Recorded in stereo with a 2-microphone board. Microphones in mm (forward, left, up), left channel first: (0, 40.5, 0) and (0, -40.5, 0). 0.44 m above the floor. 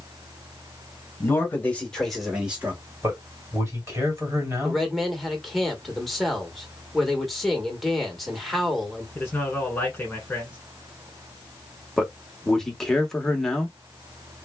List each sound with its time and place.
1.2 s a man speaking: 30° left (ahead or behind), 1.7 m; by 2.8 s 25° right (ahead or behind), 1.4 m
3.0 s a man speaking: 30° right (ahead or behind), 2 m
4.6 s a man speaking: centre (ahead or behind), 1.2 m
9.2 s a man speaking: 15° left (ahead or behind), 1.7 m
12.0 s a man speaking: 5° left (ahead or behind), 1.0 m